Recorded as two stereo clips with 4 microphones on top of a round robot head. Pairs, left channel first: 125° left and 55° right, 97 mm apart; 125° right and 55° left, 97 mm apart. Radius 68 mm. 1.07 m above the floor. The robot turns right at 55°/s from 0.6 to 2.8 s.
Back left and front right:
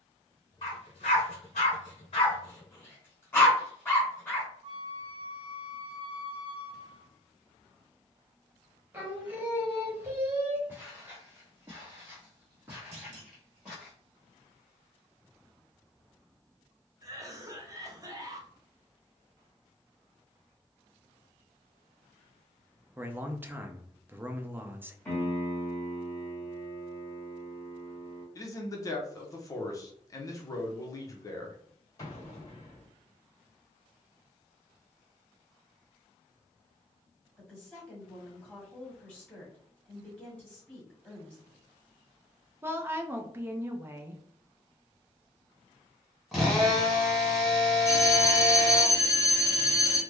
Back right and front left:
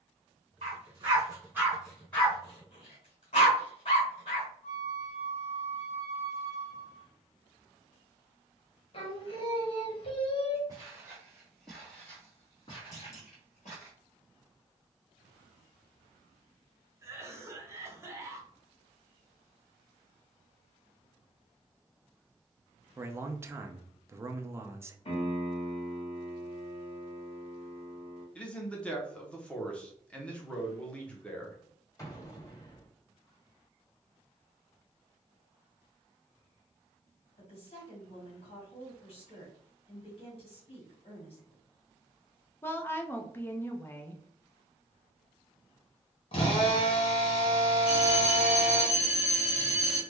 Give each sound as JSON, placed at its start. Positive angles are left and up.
{"t": 0.6, "sound": "a dog barking", "azimuth_deg": 75, "distance_m": 1.9}
{"t": 4.6, "sound": "a flute", "azimuth_deg": -100, "distance_m": 0.9}
{"t": 8.9, "sound": "singing", "azimuth_deg": -125, "distance_m": 1.2}
{"t": 10.7, "sound": "footsteps", "azimuth_deg": 10, "distance_m": 1.2}
{"t": 12.9, "sound": "a clunk", "azimuth_deg": -60, "distance_m": 1.1}
{"t": 17.0, "sound": "a cough", "azimuth_deg": -5, "distance_m": 1.0}
{"t": 23.0, "sound": "a man speaking", "azimuth_deg": 5, "distance_m": 0.5}
{"t": 25.1, "sound": "a piano", "azimuth_deg": -155, "distance_m": 2.0}
{"t": 28.4, "sound": "a man speaking", "azimuth_deg": 160, "distance_m": 0.8}
{"t": 32.0, "sound": "an explosion", "azimuth_deg": 175, "distance_m": 1.9}
{"t": 37.4, "sound": "a woman speaking", "azimuth_deg": -155, "distance_m": 2.0}
{"t": 42.6, "sound": "a woman speaking", "azimuth_deg": -90, "distance_m": 0.6}
{"t": 46.3, "sound": "a drill", "azimuth_deg": -145, "distance_m": 1.3}
{"t": 47.9, "sound": "a bell", "azimuth_deg": -170, "distance_m": 1.6}